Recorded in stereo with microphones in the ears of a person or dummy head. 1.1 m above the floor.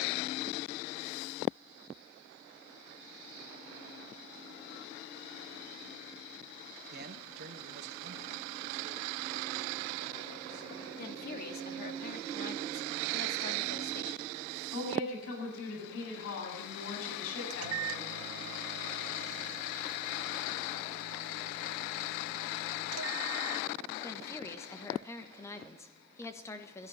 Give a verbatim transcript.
Then, furious at her apparent connivance, she had started for the station. Hope Anne can come with you to the painted hall and give you lunch at the ship tower. Then, furious at her apparent connivance, he had started for the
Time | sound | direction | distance
6.9 | a man speaking | 40° right (ahead or behind) | 0.7 m
11.0 | a woman speaking | 55° left (ahead or behind) | 1.6 m
14.7 | a woman speaking | 75° left (ahead or behind) | 8 m
17.5 | a microwave | 70° right (ahead or behind) | 0.5 m
24.0 | a woman speaking | 20° left (ahead or behind) | 1.2 m